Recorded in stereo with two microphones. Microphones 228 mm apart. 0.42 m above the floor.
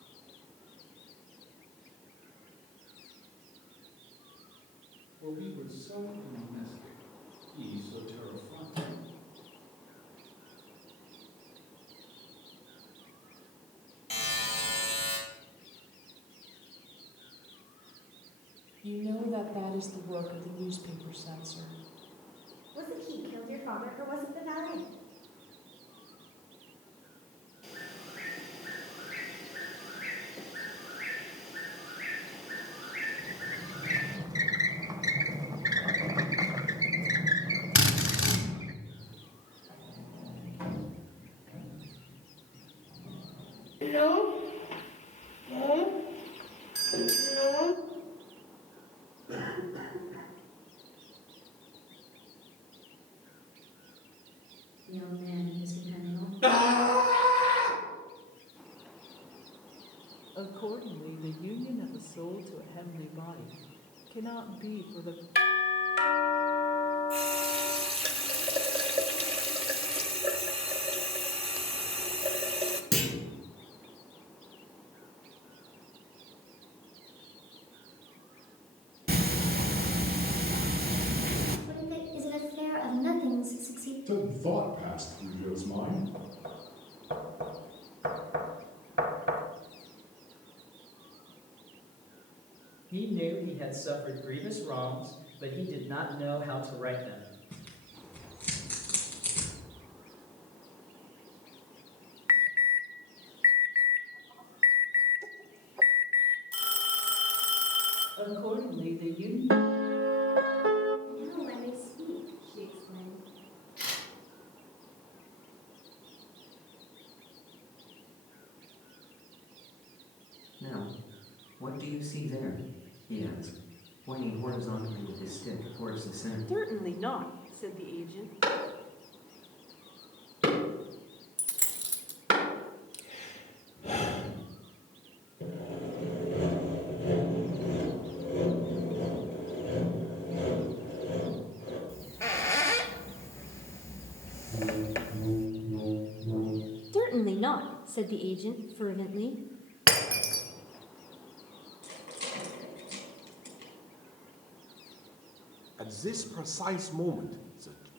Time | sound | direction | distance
5.2 | a man speaking | 55° right (ahead or behind) | 2.5 m
8.7 | a microwave | 20° right (ahead or behind) | 2 m
14.1 | a buzzer | 30° left (ahead or behind) | 3 m
18.8 | a woman speaking | 25° right (ahead or behind) | 1.7 m
22.8 | a woman speaking | 40° right (ahead or behind) | 1.6 m
27.6 | a bird | centre (ahead or behind) | 1.8 m
33.2 | a squeak | 15° right (ahead or behind) | 0.6 m
37.8 | a drill | 65° left (ahead or behind) | 1.4 m
39.7 | a sliding door | 10° right (ahead or behind) | 3 m
43.8 | a child speaking | 30° left (ahead or behind) | 0.6 m
46.8 | a doorbell | 45° left (ahead or behind) | 4 m
49.3 | a cough | 75° right (ahead or behind) | 5.5 m
54.9 | a woman speaking | 70° right (ahead or behind) | 4.5 m
56.4 | a scream | 40° right (ahead or behind) | 5 m
60.4 | a woman speaking | 20° left (ahead or behind) | 1.1 m
65.3 | a doorbell | 45° left (ahead or behind) | 2.5 m
67.1 | a running tap | 25° right (ahead or behind) | 1.0 m
72.9 | a clunk | centre (ahead or behind) | 3.5 m
79.1 | ticking | 45° right (ahead or behind) | 0.8 m
81.7 | a woman speaking | 75° right (ahead or behind) | 4.5 m
84.1 | a man speaking | 35° right (ahead or behind) | 5 m
86.1 | knocking | 50° right (ahead or behind) | 1.4 m
92.9 | a man speaking | 10° right (ahead or behind) | 4 m
97.5 | tearing paper | 10° left (ahead or behind) | 2.5 m
102.3 | an alarm | 10° right (ahead or behind) | 0.7 m
106.5 | a phone ringing | 40° right (ahead or behind) | 2.0 m
108.2 | a woman speaking | 65° right (ahead or behind) | 4.5 m
109.5 | a piano | 65° right (ahead or behind) | 0.5 m
111.1 | a woman speaking | 50° right (ahead or behind) | 4.5 m
113.8 | a camera shutter | 40° left (ahead or behind) | 5.5 m
120.6 | a man speaking | 15° left (ahead or behind) | 4 m
126.5 | a woman speaking | 5° left (ahead or behind) | 1.1 m
128.4 | a clap | 60° right (ahead or behind) | 4 m
131.4 | a dropped coin | 50° right (ahead or behind) | 1.6 m
132.9 | breathing | 30° left (ahead or behind) | 0.9 m
135.4 | sawing | 50° left (ahead or behind) | 4 m
141.9 | a squeak | 10° left (ahead or behind) | 0.9 m
144.5 | a whoosh | 20° right (ahead or behind) | 2.5 m
146.9 | a woman speaking | 25° left (ahead or behind) | 0.8 m
149.9 | breaking glass | 65° right (ahead or behind) | 1.4 m
151.8 | a rattle | 50° right (ahead or behind) | 3.5 m
155.8 | a man speaking | 15° right (ahead or behind) | 0.8 m